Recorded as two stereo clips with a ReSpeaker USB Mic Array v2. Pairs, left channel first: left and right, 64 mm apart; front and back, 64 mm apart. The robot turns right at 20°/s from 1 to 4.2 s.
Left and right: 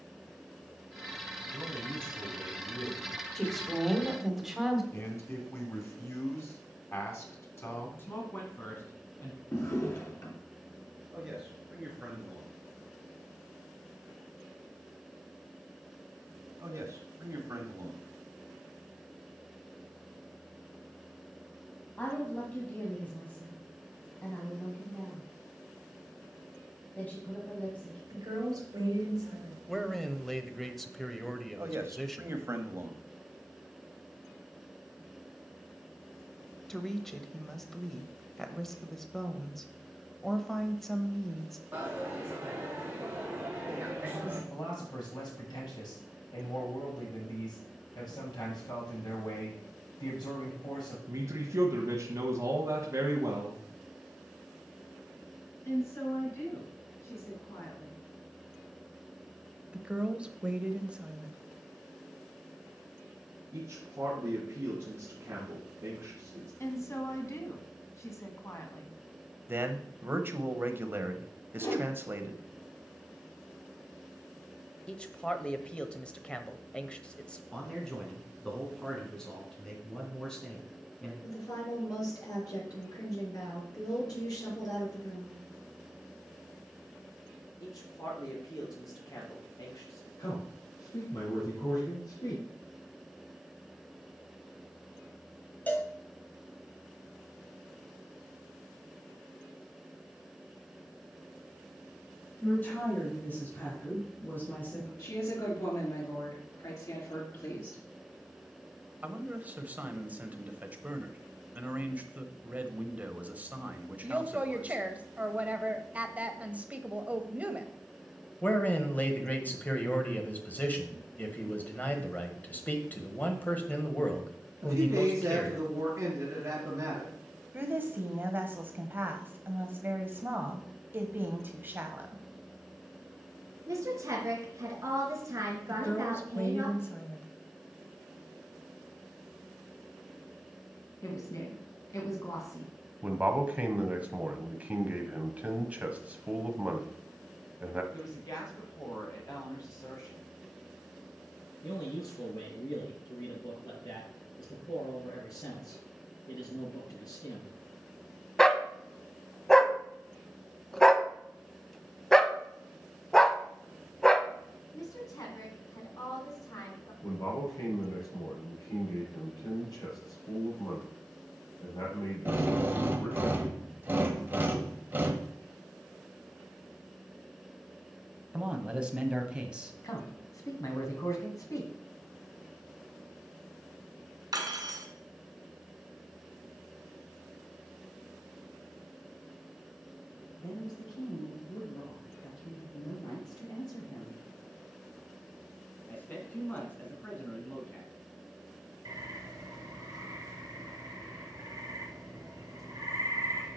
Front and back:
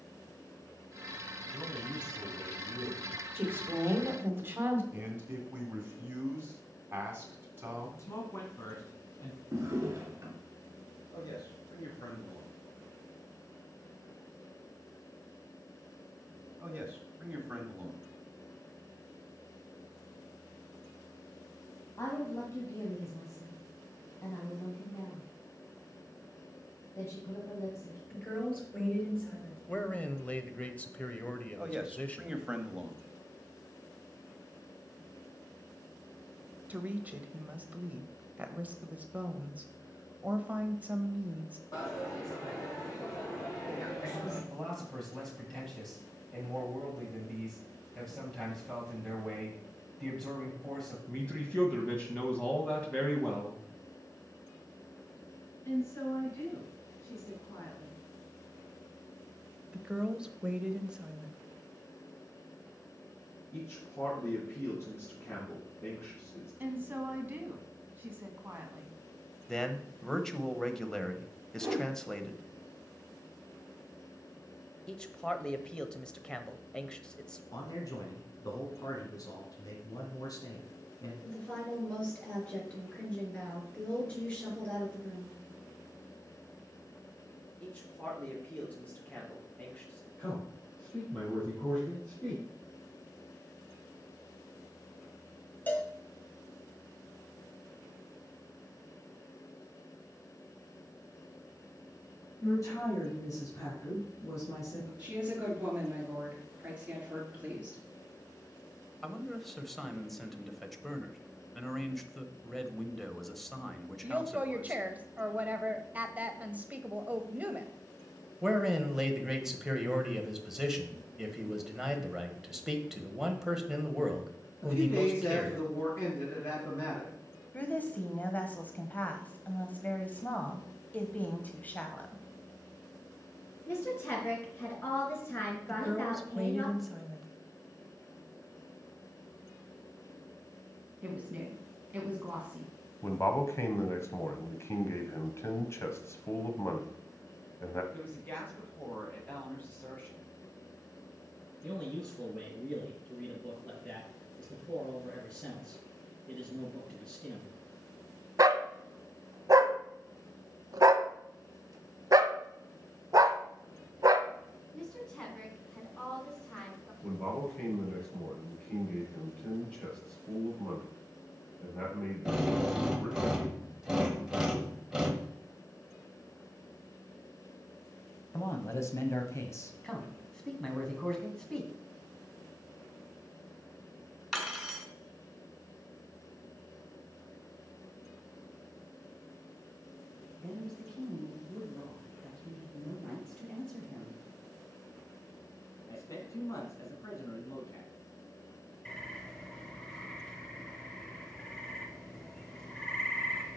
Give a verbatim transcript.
To explain that the child And if we refuse? Asked Tom. Smoke went first, and oh yes, bring your friends along. Oh yes, bring your friends along. I have loved you dearly as my son, and I will love you now. Then she put up her lips and the girls waited in silence. Wherein lay the great superiority of oh, his yes. position. Bring your friend along. To reach it, he must leap, at risk of his bones, or find some means. Explicit philosophers less pretentious and more worldly than these have sometimes felt in their way the absorbing force of Dmitri Fyodorovich knows all that very well. And so I do, she said quietly. The girls waited in silence. Each partly appealed to Mister Campbell, anxiously. And so I do, she said quietly. Then, virtual regularity is translated. Each partly appealed to Mister Campbell, anxious it seemed. On their joining, the whole party resolved to make one more stand. And with a final, most abject and cringing bow, the old Jew shuffled out of the room. Each partly appealed to Mister Campbell, anxious. Come, speak, my worthy courtier, speak. You're tired, Missus Packard, was my second. She is a good woman, my lord, cried Sandford, pleased. I wonder if Sir Simon sent him to fetch Bernard, and arranged the red window as a sign which You'll throw your chairs, or whatever, at that unspeakable oak Newman. Wherein lay the great superiority of his position, if he was denied the right to speak to the one person in the world whom he most cared. After the war ended at Appomattox. Through this sea no vessels can pass, unless very small, it being too shallow. Mister Tebrick had all this time gone about paying off. It was new. It was glossy. When Babo came the next morning, the king gave him ten chests full of money, and that there was a gasp of horror at Eleanor's assertion. The only useful way, really, to read a book like that is to pore over every sentence. It is no book to be skimmed. When Babo came the next morning, the king gave him ten chests full of money, and that made him rich. Come on, let us mend our pace. Come, speak, my worthy courtier, speak. There was the king, Woodlaw, that he had no knights to answer him. I spent two months as a prisoner in Motak.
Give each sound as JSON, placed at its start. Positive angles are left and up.
{"t": 1.5, "sound": "a man speaking", "azimuth_deg": -55, "distance_m": 3.0}
{"t": 3.4, "sound": "a woman speaking", "azimuth_deg": 170, "distance_m": 1.7}
{"t": 4.9, "sound": "a man speaking", "azimuth_deg": 130, "distance_m": 3.0}
{"t": 8.0, "sound": "a man speaking", "azimuth_deg": 40, "distance_m": 2.0}
{"t": 9.5, "sound": "a drawer", "azimuth_deg": 135, "distance_m": 2.5}
{"t": 11.1, "sound": "a man speaking", "azimuth_deg": -10, "distance_m": 4.0}
{"t": 16.6, "sound": "a man speaking", "azimuth_deg": -105, "distance_m": 1.6}
{"t": 22.0, "sound": "a woman speaking", "azimuth_deg": 30, "distance_m": 1.8}
{"t": 28.1, "sound": "a woman speaking", "azimuth_deg": -65, "distance_m": 4.5}
{"t": 29.7, "sound": "a man speaking", "azimuth_deg": 10, "distance_m": 0.9}
{"t": 31.6, "sound": "a man speaking", "azimuth_deg": -105, "distance_m": 1.3}
{"t": 36.7, "sound": "a woman speaking", "azimuth_deg": 165, "distance_m": 1.0}
{"t": 41.7, "sound": "a dropped coin", "azimuth_deg": -25, "distance_m": 5.0}
{"t": 44.5, "sound": "a man speaking", "azimuth_deg": 90, "distance_m": 6.5}
{"t": 51.1, "sound": "a man speaking", "azimuth_deg": -65, "distance_m": 1.5}
{"t": 55.6, "sound": "a woman speaking", "azimuth_deg": 45, "distance_m": 4.0}
{"t": 59.7, "sound": "a woman speaking", "azimuth_deg": -125, "distance_m": 0.9}
{"t": 63.5, "sound": "a man speaking", "azimuth_deg": -40, "distance_m": 2.5}
{"t": 66.6, "sound": "a woman speaking", "azimuth_deg": 125, "distance_m": 1.9}
{"t": 69.5, "sound": "a man speaking", "azimuth_deg": -70, "distance_m": 1.1}
{"t": 71.5, "sound": "a whoosh", "azimuth_deg": 115, "distance_m": 3.5}
{"t": 74.9, "sound": "a man speaking", "azimuth_deg": 50, "distance_m": 0.9}
{"t": 77.5, "sound": "a man speaking", "azimuth_deg": 10, "distance_m": 2.5}
{"t": 81.2, "sound": "a woman speaking", "azimuth_deg": 75, "distance_m": 4.5}
{"t": 87.6, "sound": "a man speaking", "azimuth_deg": 70, "distance_m": 6.0}
{"t": 90.2, "sound": "a man speaking", "azimuth_deg": 80, "distance_m": 5.5}
{"t": 95.7, "sound": "a cowbell", "azimuth_deg": 45, "distance_m": 1.6}
{"t": 102.4, "sound": "a woman speaking", "azimuth_deg": 30, "distance_m": 4.0}
{"t": 105.0, "sound": "a woman speaking", "azimuth_deg": 110, "distance_m": 5.5}
{"t": 109.0, "sound": "a man speaking", "azimuth_deg": -80, "distance_m": 1.0}
{"t": 114.0, "sound": "a woman speaking", "azimuth_deg": -135, "distance_m": 1.1}
{"t": 118.4, "sound": "a man speaking", "azimuth_deg": 105, "distance_m": 1.5}
{"t": 124.6, "sound": "a man speaking", "azimuth_deg": -40, "distance_m": 3.5}
{"t": 127.5, "sound": "a woman speaking", "azimuth_deg": -50, "distance_m": 1.3}
{"t": 133.7, "sound": "a woman speaking", "azimuth_deg": -50, "distance_m": 3.5}
{"t": 135.7, "sound": "a woman speaking", "azimuth_deg": 90, "distance_m": 1.5}
{"t": 141.0, "sound": "a woman speaking", "azimuth_deg": 115, "distance_m": 1.9}
{"t": 143.0, "sound": "a man speaking", "azimuth_deg": -25, "distance_m": 1.3}
{"t": 147.9, "sound": "a woman speaking", "azimuth_deg": 60, "distance_m": 6.0}
{"t": 151.6, "sound": "a man speaking", "azimuth_deg": 80, "distance_m": 6.5}
{"t": 158.4, "sound": "a dog barking", "azimuth_deg": 170, "distance_m": 0.7}
{"t": 164.7, "sound": "a woman speaking", "azimuth_deg": 80, "distance_m": 3.0}
{"t": 167.0, "sound": "a man speaking", "azimuth_deg": 75, "distance_m": 6.0}
{"t": 172.2, "sound": "a drill", "azimuth_deg": -105, "distance_m": 1.4}
{"t": 178.3, "sound": "a man speaking", "azimuth_deg": -20, "distance_m": 1.5}
{"t": 179.8, "sound": "a man speaking", "azimuth_deg": 80, "distance_m": 2.0}
{"t": 184.3, "sound": "cutlery clinking", "azimuth_deg": -90, "distance_m": 1.8}
{"t": 190.4, "sound": "a woman speaking", "azimuth_deg": 80, "distance_m": 5.0}
{"t": 195.9, "sound": "a man speaking", "azimuth_deg": 30, "distance_m": 3.0}
{"t": 198.8, "sound": "a bird", "azimuth_deg": -70, "distance_m": 4.0}